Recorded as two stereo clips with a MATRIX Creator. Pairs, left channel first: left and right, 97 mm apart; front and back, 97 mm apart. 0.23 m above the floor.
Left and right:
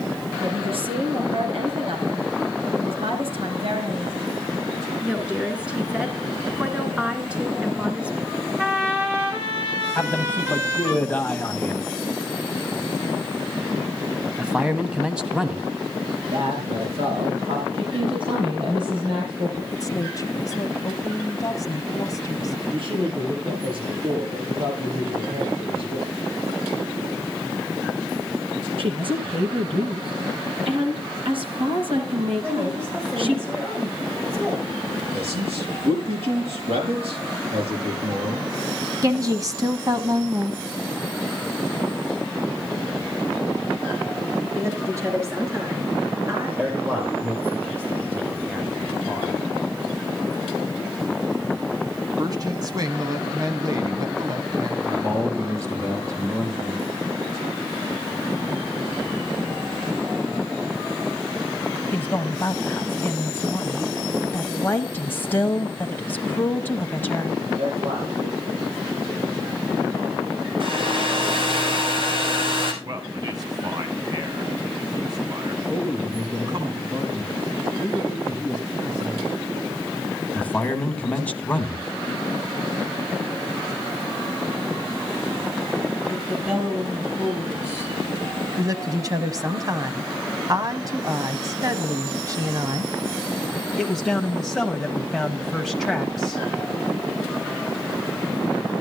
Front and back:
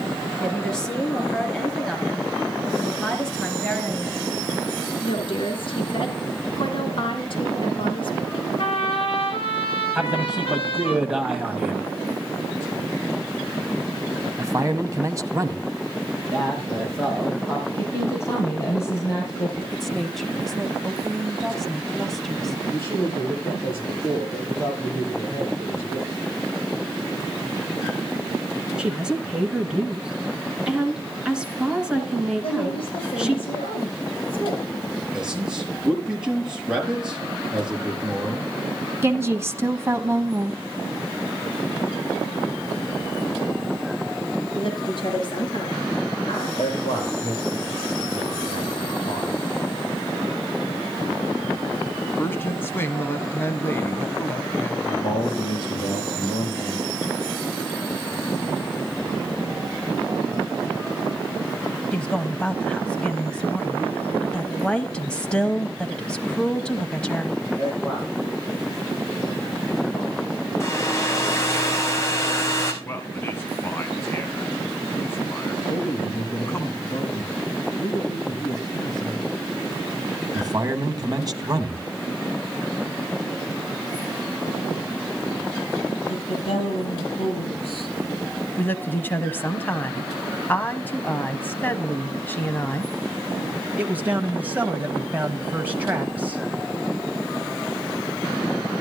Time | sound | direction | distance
0.4 | a woman speaking | 80° right | 3.5 m
5.0 | a woman speaking | 15° right | 3 m
8.6 | a trumpet | 20° right | 4.5 m
9.9 | a man speaking | 115° left | 1.3 m
14.4 | a man speaking | 165° right | 1.2 m
16.2 | a man speaking | 85° right | 8.5 m
17.7 | a woman speaking | 60° right | 5.5 m
19.7 | a woman speaking | 85° left | 1.2 m
22.7 | a man speaking | 65° right | 8 m
28.8 | a woman speaking | 100° right | 2.5 m
32.4 | a woman speaking | 20° right | 9 m
35.1 | a man speaking | 95° right | 5.5 m
39.0 | a woman speaking | 130° right | 1.3 m
44.5 | a woman speaking | 30° right | 4.5 m
46.6 | a man speaking | 20° right | 6.5 m
52.2 | a woman speaking | 60° right | 1.7 m
55.0 | a man speaking | 35° right | 5 m
61.9 | a woman speaking | 70° left | 1.0 m
67.6 | a man speaking | 80° right | 9.5 m
70.6 | a hair dryer | 60° right | 3 m
72.8 | a man speaking | 60° right | 2 m
75.7 | a man speaking | 25° right | 2 m
80.3 | a man speaking | 160° left | 1.5 m
86.1 | a woman speaking | 15° right | 6.5 m
88.6 | a woman speaking | 60° right | 1.3 m
93.8 | a man speaking | 175° left | 1.3 m